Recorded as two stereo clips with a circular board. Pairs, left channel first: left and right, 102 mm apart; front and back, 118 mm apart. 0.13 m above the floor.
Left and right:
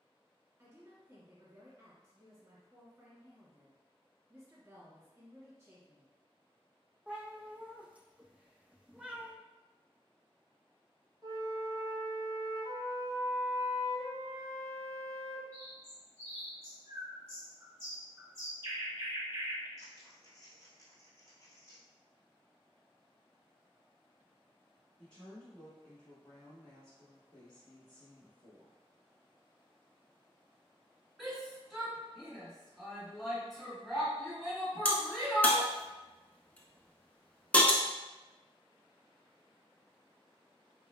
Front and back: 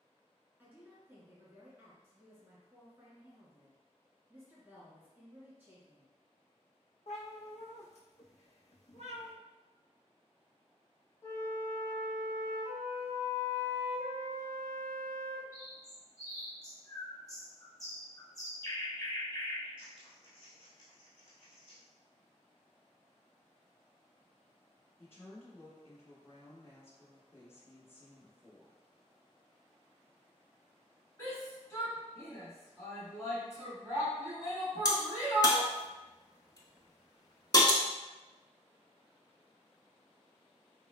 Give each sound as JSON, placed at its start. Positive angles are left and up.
{"t": 0.6, "sound": "a woman speaking", "azimuth_deg": -120, "distance_m": 1.3}
{"t": 7.1, "sound": "a cat meowing", "azimuth_deg": -10, "distance_m": 0.6}
{"t": 11.2, "sound": "a flute", "azimuth_deg": -50, "distance_m": 1.4}
{"t": 15.5, "sound": "a bird", "azimuth_deg": -45, "distance_m": 1.9}
{"t": 19.8, "sound": "scissors", "azimuth_deg": 35, "distance_m": 0.9}
{"t": 25.0, "sound": "a woman speaking", "azimuth_deg": 25, "distance_m": 1.2}
{"t": 31.2, "sound": "a shout", "azimuth_deg": -5, "distance_m": 1.5}
{"t": 34.9, "sound": "a crack", "azimuth_deg": 25, "distance_m": 0.5}